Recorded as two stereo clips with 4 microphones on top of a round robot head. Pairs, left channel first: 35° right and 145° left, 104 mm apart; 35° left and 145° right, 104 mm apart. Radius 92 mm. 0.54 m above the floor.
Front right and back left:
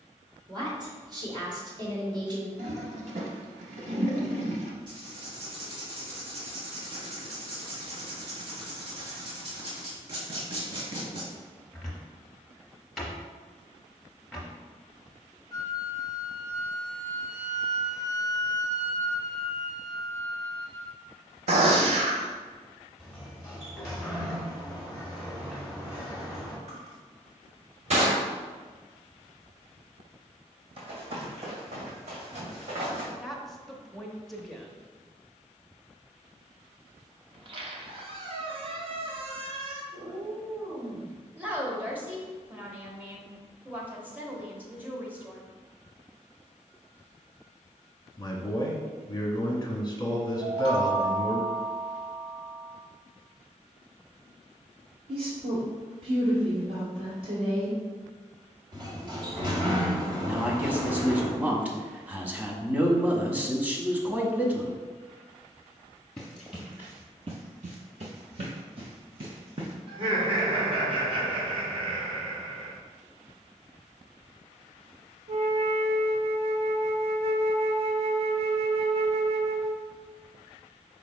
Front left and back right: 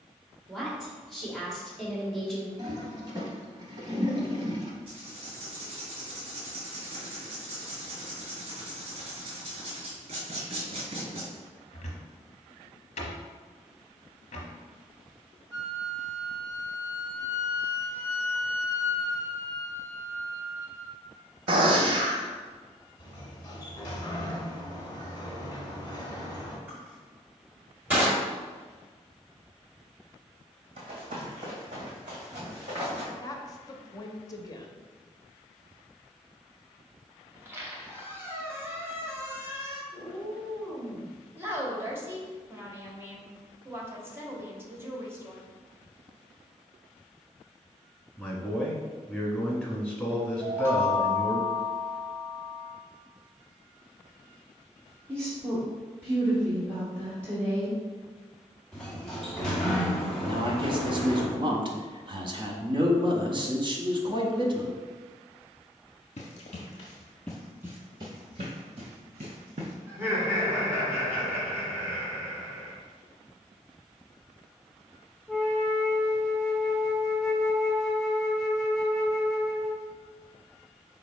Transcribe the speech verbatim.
What? She asked in an engaging That's the point again. Ooh. Hello, Darcy, went on a young man who walked out steadily into the jewelry store. My boy, we are going to install this bell in your... You spoke beautifully about that today. Now I guess this little mutt has had no mother since she was quite little.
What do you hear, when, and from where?
0.5 s a woman speaking: 125° left, 1.6 m
2.6 s a toilet flushing: 160° left, 0.7 m
4.9 s writing: 175° right, 1.6 m
11.7 s a cupboard door: 50° left, 0.9 m
15.5 s a flute: 35° right, 1.0 m
21.5 s a gunshot: 170° left, 0.5 m
23.0 s a sliding door: 65° left, 1.5 m
26.7 s crushing: 140° left, 1.7 m
30.8 s running footsteps: straight behind, 1.2 m; by 33.1 s 165° left, 3 m
33.2 s a woman speaking: 55° left, 0.8 m
37.3 s a squeak: 155° left, 0.9 m
39.9 s a cat meowing: 115° left, 1.1 m
41.4 s a woman speaking: 165° right, 1.1 m
48.2 s a man speaking: 40° right, 1.2 m
50.4 s a chime: 150° left, 0.9 m
55.1 s a woman speaking: 145° left, 1.6 m
58.7 s a sliding door: 120° left, 1.4 m
60.3 s a man speaking: 145° right, 0.9 m
66.2 s running footsteps: 50° left, 0.9 m; by 69.7 s 170° right, 1.7 m
69.9 s laughter: 150° left, 2.0 m
75.3 s a flute: 120° left, 0.6 m